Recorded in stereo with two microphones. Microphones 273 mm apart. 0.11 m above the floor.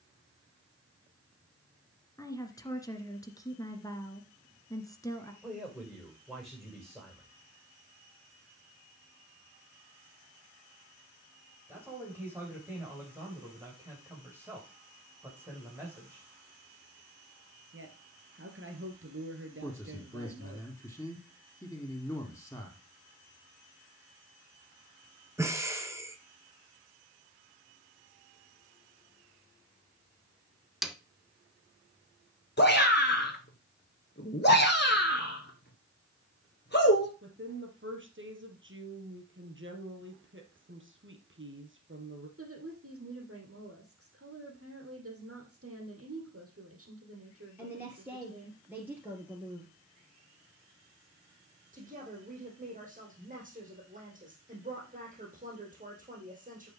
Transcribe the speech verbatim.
I have tortured her to keep my vow, and still I... Lay up with you. Why should you be silent? That's all in case Agrafena Alexandrovna can't come herself, but sends a message. Yet, how could I hope to lure her downstairs? Princess embraced Madame Touché, keeping an enormous sigh. Within the first days of June, we can generally pick some sweet peas from the... So that with these nudibranch mollusks, color apparently does not stand in any close relation to the nature of the... And the next day, they did go to the Louvre. Together, we'd have made ourselves masters of Atlantis and brought back her plunder to our twentieth century.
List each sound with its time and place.
2.2 s a woman speaking: 15° left (ahead or behind), 1.6 m
5.4 s a man speaking: centre (ahead or behind), 7.5 m
11.7 s a man speaking: 10° right (ahead or behind), 6 m
17.7 s a man speaking: 45° right (ahead or behind), 2 m
19.6 s a man speaking: 10° left (ahead or behind), 3.5 m
25.4 s breathing: 10° right (ahead or behind), 1.2 m
30.8 s a snare drum: centre (ahead or behind), 1.1 m
32.6 s a shout: 40° left (ahead or behind), 1.3 m
37.2 s a woman speaking: 45° right (ahead or behind), 3 m
42.4 s a woman speaking: 55° right (ahead or behind), 3.5 m
47.6 s a woman speaking: 5° right (ahead or behind), 2.5 m
51.7 s a woman speaking: 30° right (ahead or behind), 4 m